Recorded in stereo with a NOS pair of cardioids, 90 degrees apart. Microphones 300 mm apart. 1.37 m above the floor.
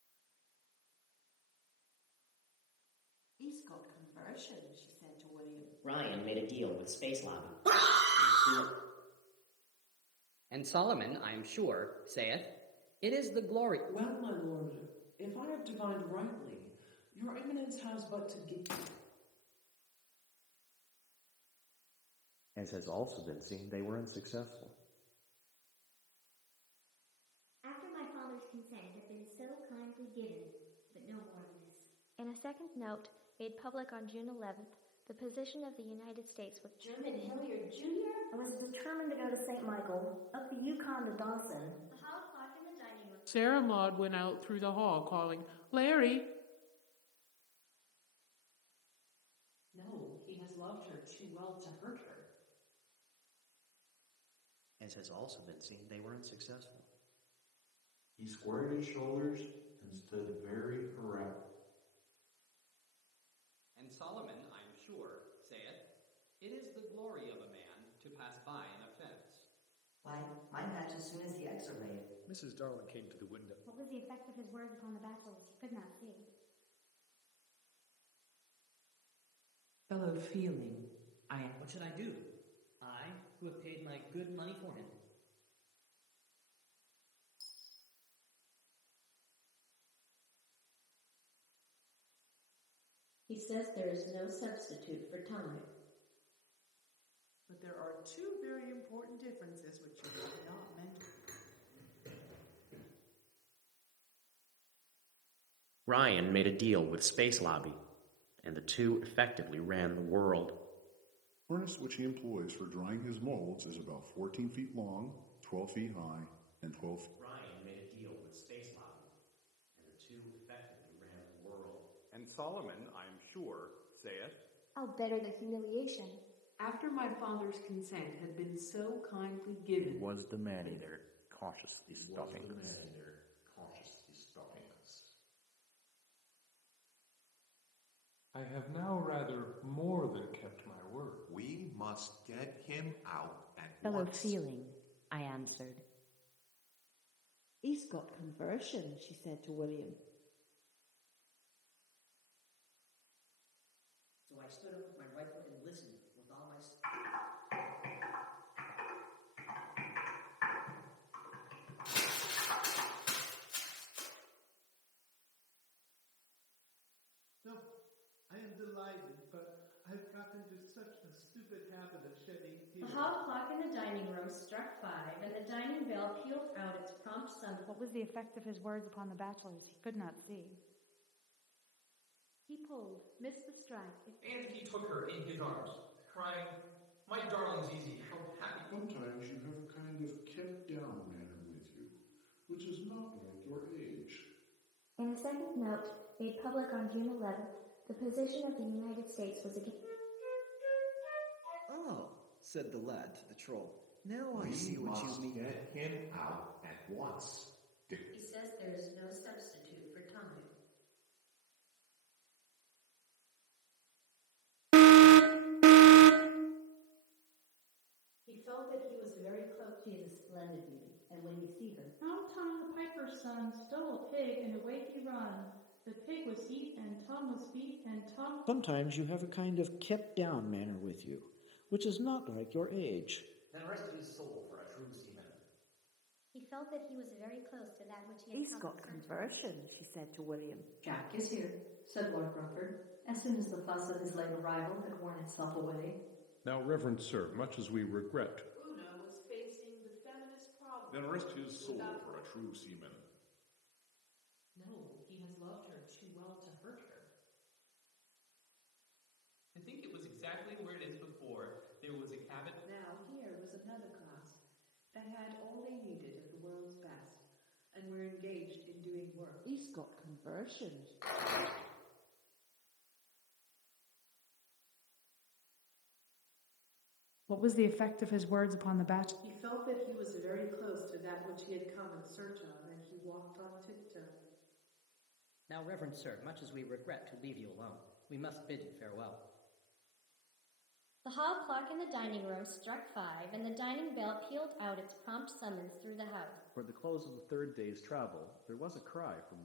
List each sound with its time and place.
3.4 s a woman speaking: 70° left, 2 m
5.8 s a man speaking: 25° left, 2 m
7.7 s a scream: 35° right, 1.9 m
10.5 s a man speaking: 30° right, 0.8 m
13.9 s a woman speaking: 25° left, 3 m
18.6 s a gunshot: 60° left, 1.0 m
22.6 s a man speaking: 10° left, 0.6 m
27.6 s a woman speaking: 40° right, 1.7 m
32.2 s a woman speaking: 5° left, 0.7 m
36.8 s a woman speaking: 35° left, 5 m
38.3 s a woman speaking: 5° right, 2.5 m
41.9 s a woman speaking: 40° left, 4.5 m
43.3 s a woman speaking: 55° left, 0.7 m
49.7 s a woman speaking: 30° left, 3.5 m
54.8 s a man speaking: 55° right, 1.1 m
58.2 s a man speaking: 45° left, 3.5 m
63.8 s a man speaking: 65° right, 1.8 m
70.0 s a man speaking: 50° left, 5 m
72.3 s a man speaking: 50° left, 0.8 m
73.7 s a woman speaking: 5° right, 1.9 m
79.9 s a woman speaking: 65° right, 1.5 m
81.6 s a man speaking: 30° right, 1.7 m
87.4 s a dropped coin: 30° left, 4 m
93.3 s a woman speaking: 15° left, 2 m
97.5 s a woman speaking: 40° left, 1.8 m
100.0 s a bell: 10° right, 4 m
105.9 s a man speaking: 45° right, 0.6 m
111.5 s a man speaking: 25° right, 0.9 m
117.2 s a man speaking: 65° right, 2.5 m
122.1 s a man speaking: 10° left, 1.1 m
124.8 s a woman speaking: 10° left, 1.4 m
126.6 s a woman speaking: 60° left, 1.3 m
129.8 s a man speaking: 5° right, 0.6 m
131.9 s a man speaking: 50° left, 1.8 m
138.3 s a man speaking: 20° left, 1.5 m
141.3 s a man speaking: 55° left, 1.2 m
143.8 s a woman speaking: 5° right, 0.8 m
147.6 s a woman speaking: 25° left, 0.5 m
154.3 s a man speaking: 65° left, 3 m
156.8 s typing on a keyboard: 45° left, 5 m
161.8 s crumpling: 40° left, 5 m
167.4 s a man speaking: 50° right, 1.9 m
172.8 s a woman speaking: 40° left, 2 m
177.7 s a woman speaking: 5° right, 0.8 m
182.5 s a woman speaking: 5° right, 1.0 m
184.2 s a man speaking: 70° right, 4 m
188.7 s a man speaking: 35° left, 3 m
195.0 s a woman speaking: 15° right, 1.8 m
199.8 s a flute: 25° left, 4 m
201.7 s a man speaking: 30° right, 0.8 m
204.3 s a man speaking: 30° right, 2 m
208.1 s a woman speaking: 50° left, 4.5 m
214.7 s an alarm: 70° right, 0.7 m
218.3 s a woman speaking: 20° left, 5 m
219.8 s a woman speaking: 15° left, 2 m
222.0 s a woman speaking: 40° right, 1.7 m
228.5 s a man speaking: 20° left, 0.6 m
233.5 s a man speaking: 10° right, 4 m
236.3 s a woman speaking: 5° left, 2 m
238.3 s a woman speaking: 5° right, 1.0 m
240.8 s a woman speaking: 30° left, 3 m
246.4 s a man speaking: 40° left, 0.6 m
248.6 s a woman speaking: 30° left, 5 m
250.9 s a man speaking: 45° left, 1.7 m
254.6 s a woman speaking: 50° left, 2 m
259.6 s a man speaking: 60° left, 2.5 m
262.6 s a woman speaking: 40° right, 3.5 m
269.4 s a woman speaking: 15° right, 0.8 m
271.0 s a rattle: 55° left, 4 m
277.3 s a woman speaking: 40° left, 0.6 m
279.2 s a woman speaking: 40° right, 3.5 m
285.5 s a man speaking: 35° left, 1.1 m
291.1 s a woman speaking: 15° right, 1.3 m
296.6 s a man speaking: 35° left, 0.5 m